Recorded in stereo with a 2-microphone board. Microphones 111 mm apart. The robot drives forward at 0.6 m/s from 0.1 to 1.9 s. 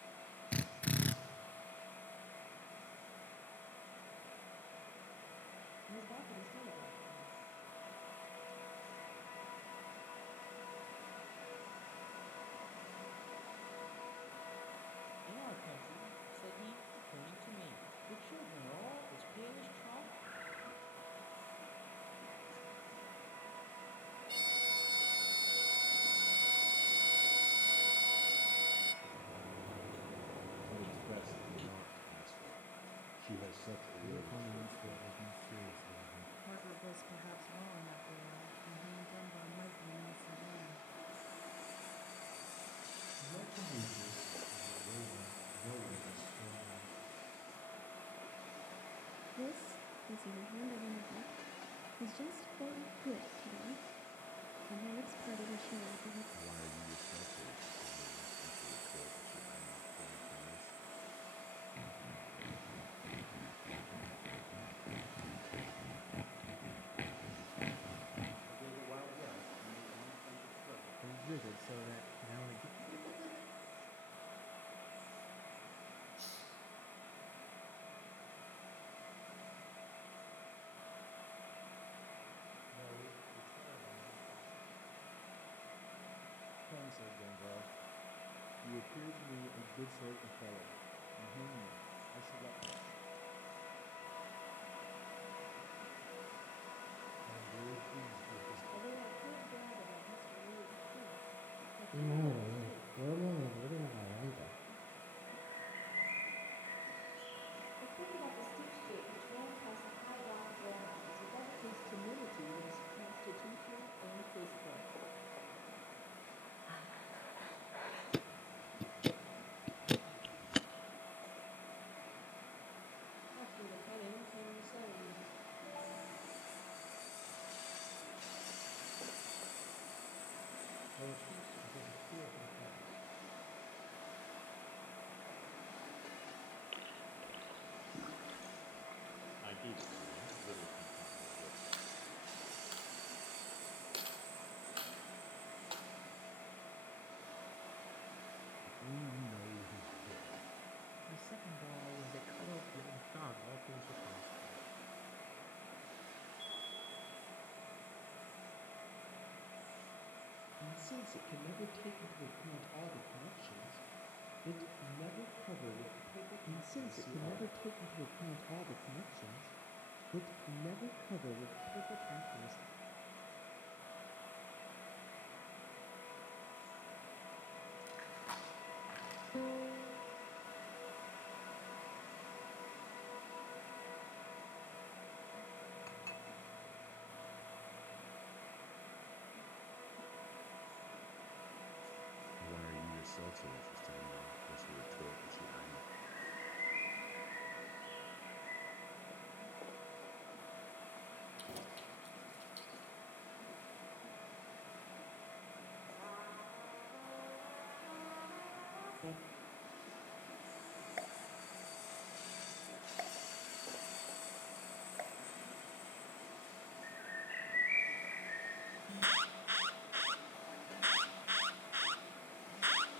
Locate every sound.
0.5 s a drill: 10° left (ahead or behind), 1.1 m; by 1.1 s 15° left (ahead or behind), 0.9 m
5.9 s a woman speaking: 25° left (ahead or behind), 3.5 m
15.3 s a man speaking: 60° left (ahead or behind), 3 m
20.2 s a bird: 5° left (ahead or behind), 3.5 m
24.3 s a violin: 40° right (ahead or behind), 0.7 m
29.0 s a sliding door: 60° right (ahead or behind), 1.1 m
30.7 s a man speaking: 40° right (ahead or behind), 1.7 m
34.0 s a man speaking: 15° right (ahead or behind), 1.2 m
36.5 s a woman speaking: 40° left (ahead or behind), 1.3 m
43.2 s a man speaking: 45° left (ahead or behind), 6 m
49.4 s a woman speaking: 5° right (ahead or behind), 2 m
56.3 s a man speaking: 20° left (ahead or behind), 1.4 m
61.8 s sawing: 15° left (ahead or behind), 1.6 m
68.5 s a man speaking: 20° right (ahead or behind), 4.5 m
71.0 s a man speaking: 30° right (ahead or behind), 1.3 m
72.8 s laughter: 30° right (ahead or behind), 8 m
76.2 s a hiss: 75° right (ahead or behind), 3.5 m
82.7 s a man speaking: 35° right (ahead or behind), 9 m
86.7 s a man speaking: 30° left (ahead or behind), 1.9 m
92.6 s a camera shutter: 60° left (ahead or behind), 3 m
97.3 s a man speaking: 5° right (ahead or behind), 3 m
98.7 s a woman speaking: 60° left (ahead or behind), 3 m
101.9 s a cough: 40° right (ahead or behind), 1.5 m
105.3 s a bird: 65° right (ahead or behind), 7 m
107.8 s a woman speaking: 70° left (ahead or behind), 7 m
111.6 s a woman speaking: 35° left (ahead or behind), 1.8 m
116.7 s breathing: 20° left (ahead or behind), 6.5 m
118.1 s ticking: 5° left (ahead or behind), 0.5 m
123.3 s a woman speaking: 50° left (ahead or behind), 2.5 m
125.7 s a ringtone: 65° left (ahead or behind), 2.5 m
131.0 s a man speaking: 70° left (ahead or behind), 3.5 m
136.7 s a gasp: 60° right (ahead or behind), 7.5 m
139.4 s a man speaking: 20° left (ahead or behind), 3.5 m
141.7 s a dropped coin: 50° right (ahead or behind), 2.5 m
148.7 s a man speaking: 20° right (ahead or behind), 1.1 m
151.1 s a man speaking: 10° left (ahead or behind), 1.4 m
152.7 s a man speaking: 20° right (ahead or behind), 1.2 m
156.4 s a chime: 70° left (ahead or behind), 9.5 m
160.6 s a man speaking: 55° left (ahead or behind), 3 m
166.5 s a man speaking: 30° left (ahead or behind), 1.5 m
171.6 s an alarm: 10° left (ahead or behind), 8 m
177.9 s crushing: 15° left (ahead or behind), 7 m
179.3 s a piano: 35° left (ahead or behind), 1.4 m
185.9 s dishes clattering: 30° left (ahead or behind), 1.3 m
192.4 s a man speaking: 25° left (ahead or behind), 1.8 m
195.9 s a bird: 20° left (ahead or behind), 4.5 m
201.4 s keys jangling: 70° right (ahead or behind), 3.5 m
205.9 s a trumpet: 10° right (ahead or behind), 4 m
209.0 s a bicycle bell: 20° right (ahead or behind), 2.5 m
211.0 s a pop: 25° right (ahead or behind), 1.1 m
216.8 s a bird: 15° left (ahead or behind), 0.5 m
218.9 s an alarm: 20° right (ahead or behind), 0.9 m